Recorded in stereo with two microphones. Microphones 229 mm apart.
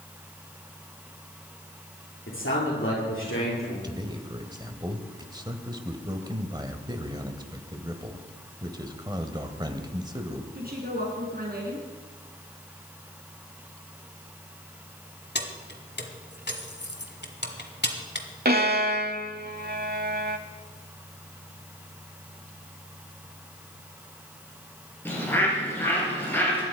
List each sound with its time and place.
2.3 s a man speaking: 70° left (ahead or behind), 6.5 m
3.8 s a man speaking: 20° right (ahead or behind), 1.3 m
10.6 s a woman speaking: 45° right (ahead or behind), 3.5 m
15.3 s keys jangling: 55° left (ahead or behind), 1.8 m
18.4 s a violin: 50° right (ahead or behind), 1.0 m
25.1 s a bird: 10° left (ahead or behind), 5.5 m